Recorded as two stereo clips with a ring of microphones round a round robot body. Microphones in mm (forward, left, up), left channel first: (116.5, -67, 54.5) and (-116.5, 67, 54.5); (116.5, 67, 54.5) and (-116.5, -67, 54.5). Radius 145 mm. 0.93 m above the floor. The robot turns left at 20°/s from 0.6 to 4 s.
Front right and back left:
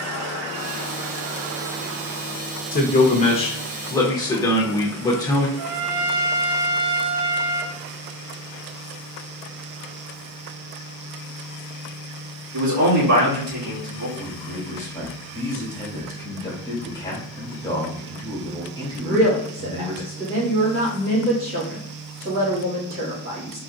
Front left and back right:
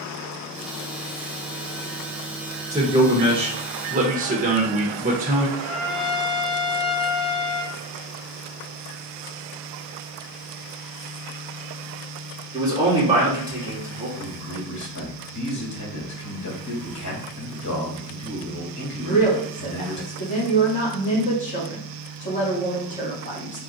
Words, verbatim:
Said Gilgamesh, let me sit down and weep. But tell him, it was only by undertaking to help him with great respect. These attendants conducted the cat and the dog into a little anteroom. Really, said Atlas, but then you are not men but children to let a woman terrify you.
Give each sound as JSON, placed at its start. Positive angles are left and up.
{"t": 2.7, "sound": "a man speaking", "azimuth_deg": -75, "distance_m": 0.9}
{"t": 5.6, "sound": "a trumpet", "azimuth_deg": 120, "distance_m": 0.6}
{"t": 12.5, "sound": "a man speaking", "azimuth_deg": 135, "distance_m": 2.0}
{"t": 14.2, "sound": "a man speaking", "azimuth_deg": 45, "distance_m": 2.5}
{"t": 19.0, "sound": "a woman speaking", "azimuth_deg": 95, "distance_m": 2.0}